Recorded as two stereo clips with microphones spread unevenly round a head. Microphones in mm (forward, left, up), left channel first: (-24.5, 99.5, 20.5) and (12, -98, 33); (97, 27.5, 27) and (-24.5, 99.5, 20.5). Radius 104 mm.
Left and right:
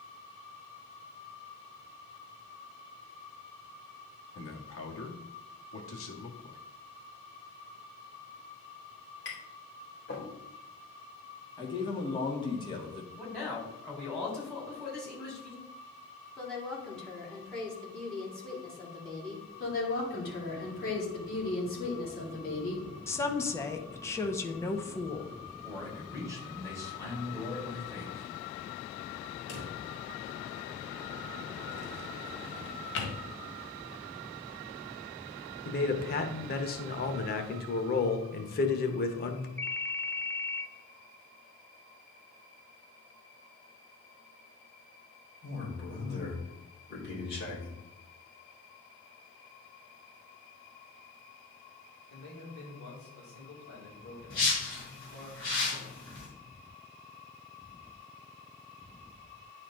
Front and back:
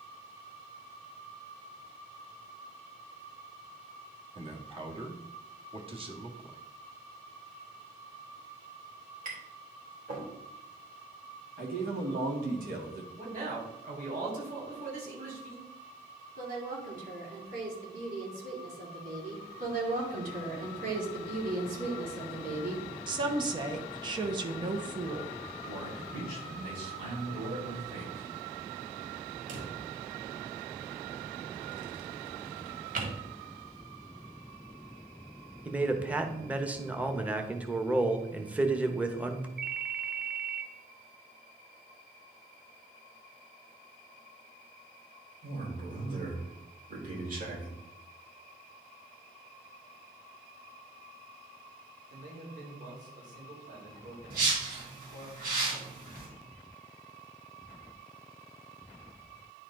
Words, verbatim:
And then powder, what does it look like? I gave him a long detail of it. What now? Are we all to fall before this English fiend? Well, they welcomed her and praised the beauty and sweetness of the baby. Well, they welcomed her and praised the beauty and sweetness of the baby. Some say it shows you're no fool. Or I could reach them and they slam the door in my face. He made a patent medicine almanac into a roll and fitted it with un... More brother, repeated Shaggy. There may have been once a single planet broken. Or...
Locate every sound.
4.3 s a man speaking: 100° left, 1.7 m
9.2 s tapping: 135° left, 4 m
11.6 s a man speaking: 165° left, 1.9 m
13.2 s a man speaking: 175° right, 4 m
16.4 s a woman speaking: 175° right, 2.5 m
19.6 s a woman speaking: 140° left, 3 m
23.1 s a woman speaking: 160° left, 0.9 m
25.6 s a man speaking: 175° left, 4.5 m
29.5 s a drawer: 130° left, 1.9 m
35.6 s a man speaking: 70° left, 1.2 m
39.6 s a ringtone: 175° right, 0.6 m
45.4 s a man speaking: 145° left, 4.5 m
52.1 s a man speaking: 135° left, 3.5 m
54.3 s a whoosh: 145° left, 4 m